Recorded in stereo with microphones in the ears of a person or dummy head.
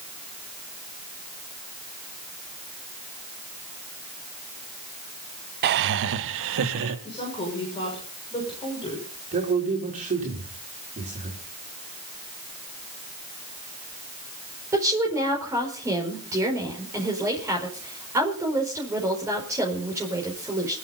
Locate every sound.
5.6 s laughter: 50° right (ahead or behind), 0.7 m; by 7.0 s 70° right (ahead or behind), 2.5 m
7.0 s a woman speaking: 25° left (ahead or behind), 6.5 m
9.3 s a man speaking: 35° right (ahead or behind), 5.5 m
14.7 s a woman speaking: 15° right (ahead or behind), 4.5 m